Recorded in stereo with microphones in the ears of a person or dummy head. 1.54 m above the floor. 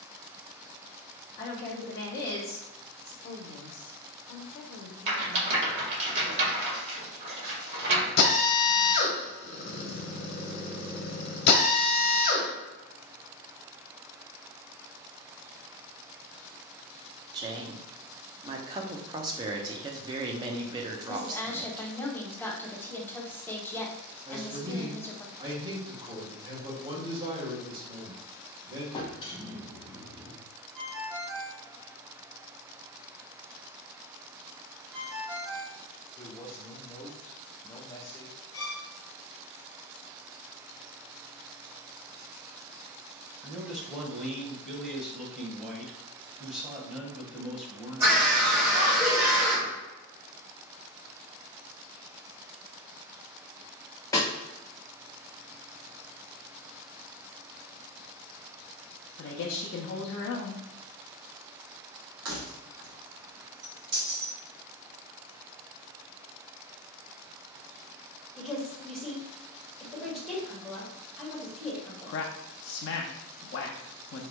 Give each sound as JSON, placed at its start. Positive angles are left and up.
{"t": 1.4, "sound": "a woman speaking", "side_deg": 20, "distance_m": 1.0}
{"t": 3.2, "sound": "a woman speaking", "side_deg": 40, "distance_m": 0.8}
{"t": 5.1, "sound": "a rattle", "side_deg": -35, "distance_m": 1.8}
{"t": 8.2, "sound": "a drill", "side_deg": 55, "distance_m": 1.2}
{"t": 17.3, "sound": "a woman speaking", "side_deg": -25, "distance_m": 0.7}
{"t": 21.1, "sound": "a woman speaking", "side_deg": 10, "distance_m": 0.9}
{"t": 24.2, "sound": "a man speaking", "side_deg": -25, "distance_m": 1.9}
{"t": 28.9, "sound": "a drawer", "side_deg": 25, "distance_m": 2.0}
{"t": 30.8, "sound": "a ringtone", "side_deg": -5, "distance_m": 1.5}
{"t": 36.2, "sound": "a man speaking", "side_deg": 20, "distance_m": 0.7}
{"t": 38.5, "sound": "a violin", "side_deg": 20, "distance_m": 0.5}
{"t": 43.4, "sound": "a man speaking", "side_deg": -5, "distance_m": 1.5}
{"t": 48.0, "sound": "a scream", "side_deg": -15, "distance_m": 1.8}
{"t": 54.1, "sound": "a snare drum", "side_deg": 20, "distance_m": 1.3}
{"t": 59.2, "sound": "a woman speaking", "side_deg": 75, "distance_m": 0.7}
{"t": 62.2, "sound": "keys jangling", "side_deg": -60, "distance_m": 1.0}
{"t": 68.4, "sound": "a woman speaking", "side_deg": 0, "distance_m": 1.8}
{"t": 72.1, "sound": "a man speaking", "side_deg": 65, "distance_m": 0.6}